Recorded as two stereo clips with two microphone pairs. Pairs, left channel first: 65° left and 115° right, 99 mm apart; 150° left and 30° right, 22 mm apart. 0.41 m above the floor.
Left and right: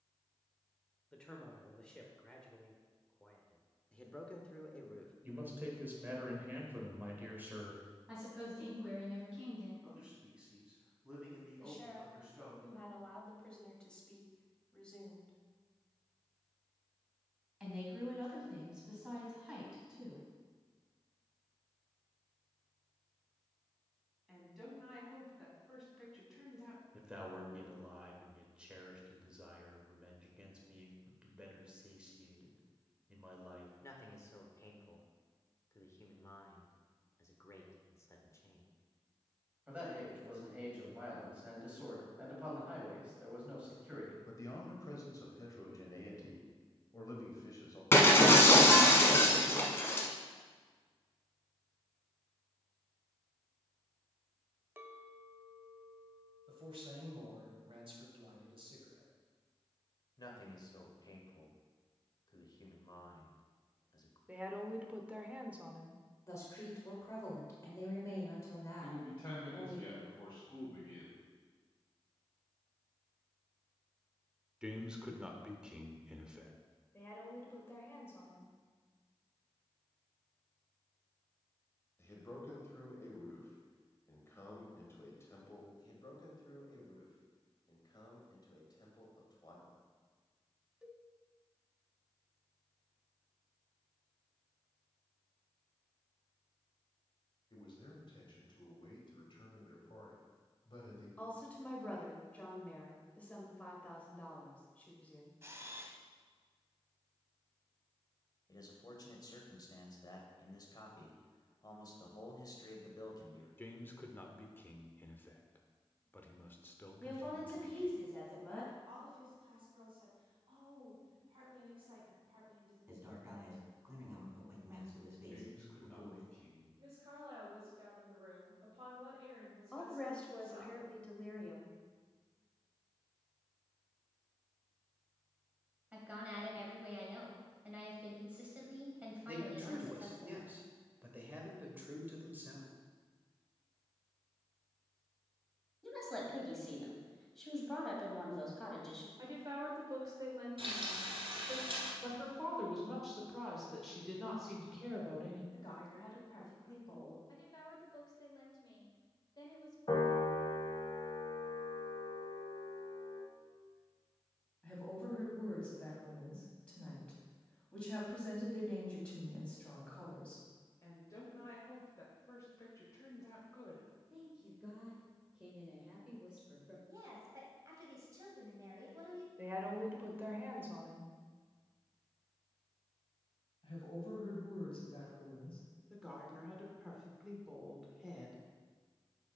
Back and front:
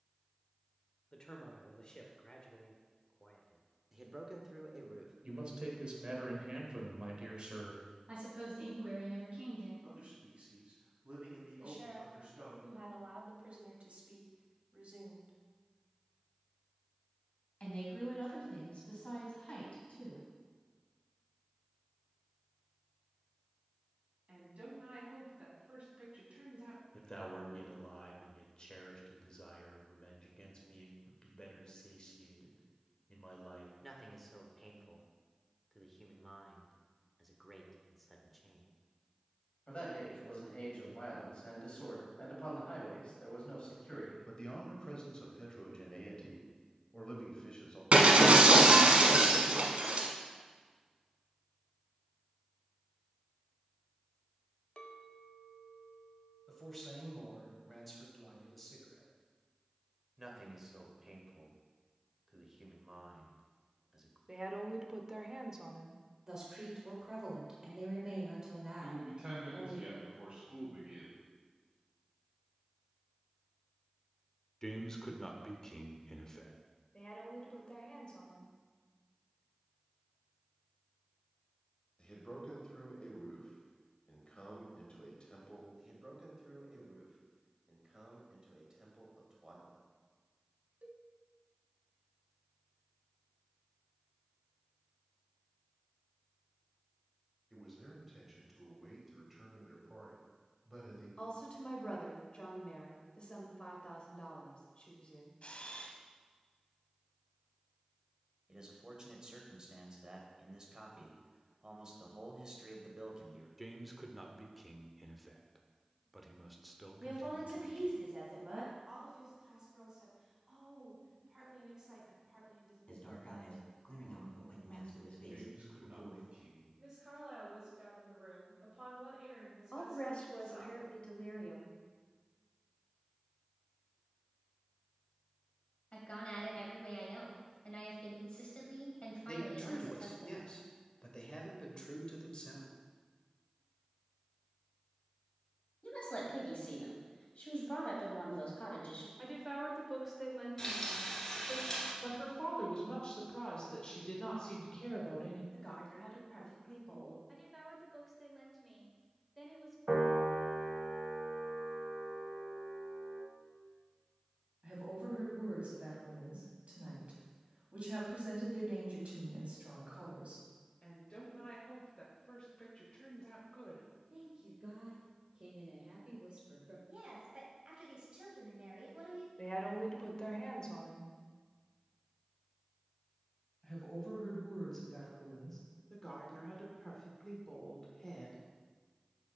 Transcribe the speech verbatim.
The turmoil of the ship gradually quieted. He had broken through a roof. "You must take this matter in hand for them, my dear sir." I suppose the inquiry never came, then? Other species, living in the The open sheriff, under stone. who had allowed the prisoner to speak, resumed. And they grew in other things besides height, too. And don't I hope that first picture turns out. If thou wert yet alive, and yet cherished a desire of revenge against me, it would be better satiated in my life. Nothing is so painful to the human mind as a great and sudden change. For that age was an age of violence and disorder, and upon the highways there was no security. But the omnipresence of heterogeneity, or living fishes... Before saying more, Ransford lighted a cigarette. Nothing is so painful to the human mind as a... They had only to put their hands on him. Thus creeps were prevalent, and they remain until now. It will be ten minutes only... yet before school begins. James could not be king in effect. They had only to put their hands on him. He had broken through a roof and come into a temple. He had broken through a roof and come into a temple of twilight. It was their intention to await the return of their party, but in the... Also to my brother, John Merrick, the sum of five thousand dollars, she resumed. It is a fortunate circumstance that, in this copy, almost the whole history of the bill can be... James could not be king in effect, but he must still continue. He'll fall into pieces, as it were. All of his past growth said, oh, partly in excitement, partly in disappointment. His dark eyes glaring out of a white mask of his face. James could not be king. Miss Carlyle was found in the room. Upon what errand was... All the rest was sought? Apparently delirium. I've gone at it every way I know, and I have been consistently and finally unsuccessful. They have turned to us, yes, but they haven't been true to themselves. You must let Peggy see them. She was brought up in one of those cottages. I devoured the books they lent me. But, but her father was much surprised that she did not seem to care about any... The doctor had it perfectly bold. I devoured the books they lent me. Then it was... I have overheard words of Ethelwyn's, tonight, which have presented their danger to me in strong colors. And don't I hope that first picture turns out good. Thank you, God, came in a happy whisper from... Yes, but after these children are married, what'll you... They had only to put their hands on him. I have overheard words of Ethelwyn's. The gardener had a perfectly bald head.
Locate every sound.
1.1 s a man speaking: 140° left, 0.9 m
3.9 s a man speaking: 15° left, 0.8 m
5.2 s a man speaking: 50° right, 1.4 m
8.1 s a woman speaking: 30° right, 3.5 m
9.8 s a man speaking: 35° right, 3 m
11.6 s a woman speaking: 15° right, 1.8 m
17.6 s a woman speaking: 165° left, 3 m
24.3 s a woman speaking: 30° right, 3.5 m
26.9 s a man speaking: 170° left, 1.6 m
33.8 s a man speaking: 70° left, 1.0 m
39.7 s a man speaking: 170° left, 2.5 m
44.3 s a man speaking: 110° left, 1.6 m
47.9 s breaking glass: straight ahead, 1.0 m
54.8 s a clink: straight behind, 0.7 m
56.5 s a man speaking: 125° right, 1.6 m
60.2 s a man speaking: 40° left, 1.4 m
64.3 s a woman speaking: 60° right, 0.8 m
66.3 s a woman speaking: 25° left, 1.5 m
68.8 s a man speaking: 5° right, 2 m
74.6 s a man speaking: 175° left, 0.8 m
76.9 s a woman speaking: 125° left, 1.3 m
82.0 s a man speaking: 120° left, 1.9 m
85.8 s a man speaking: 30° left, 2.0 m
90.8 s a cowbell: 35° right, 0.9 m
97.5 s a man speaking: 60° left, 2.5 m
101.2 s a woman speaking: 135° left, 1.8 m
105.4 s a camera shutter: straight behind, 0.7 m
108.5 s a man speaking: 25° left, 1.5 m
113.6 s a man speaking: 65° left, 0.8 m
117.0 s a woman speaking: 10° right, 3.5 m
118.9 s a woman speaking: 90° right, 3 m
122.9 s a man speaking: 175° left, 3 m
125.3 s a man speaking: 15° right, 3 m
126.8 s a woman speaking: 80° right, 1.8 m
129.7 s a woman speaking: 140° left, 1.4 m
135.9 s a woman speaking: 170° left, 2.5 m
139.3 s a man speaking: straight behind, 1.4 m
145.8 s a woman speaking: 150° left, 2 m
149.2 s a woman speaking: 110° right, 1.2 m
150.6 s frying: 140° right, 1.7 m
152.0 s a woman speaking: 155° left, 1.4 m
155.5 s a woman speaking: 100° left, 2.5 m
157.3 s a woman speaking: 60° left, 1.6 m
159.9 s a piano: 30° left, 1.5 m
164.6 s a woman speaking: 15° right, 3 m
170.8 s a woman speaking: 105° left, 1.7 m
174.1 s a woman speaking: 40° right, 1.6 m
176.9 s a woman speaking: 65° right, 1.8 m
179.4 s a woman speaking: straight behind, 1.1 m
183.6 s a woman speaking: 80° left, 3 m
185.9 s a woman speaking: 170° left, 1.4 m